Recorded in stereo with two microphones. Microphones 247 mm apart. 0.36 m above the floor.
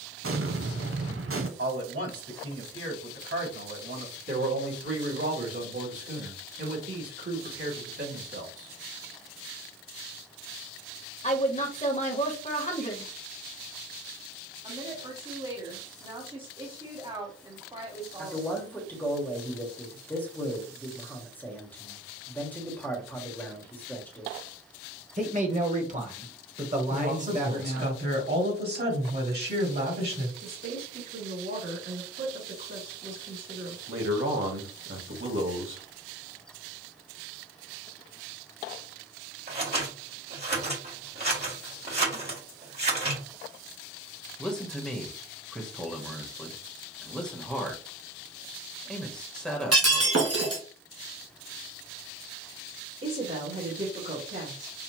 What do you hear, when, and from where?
0.2 s an explosion: 60° right (ahead or behind), 0.6 m
1.6 s a man speaking: 60° right (ahead or behind), 2.5 m
4.3 s a man speaking: 60° right (ahead or behind), 2 m
11.2 s a woman speaking: 30° left (ahead or behind), 1.1 m
14.6 s a woman speaking: 20° right (ahead or behind), 1.5 m
18.2 s a man speaking: 5° left (ahead or behind), 1.4 m
25.2 s a man speaking: 30° right (ahead or behind), 1.1 m
26.9 s a woman speaking: 40° right (ahead or behind), 2.5 m
30.4 s a woman speaking: 50° right (ahead or behind), 2 m
33.9 s a man speaking: 55° right (ahead or behind), 1.4 m
39.5 s scissors: 40° right (ahead or behind), 1.7 m
44.4 s a man speaking: 5° left (ahead or behind), 1.1 m
49.7 s breaking glass: 75° right (ahead or behind), 1.7 m
53.0 s a woman speaking: 55° right (ahead or behind), 2 m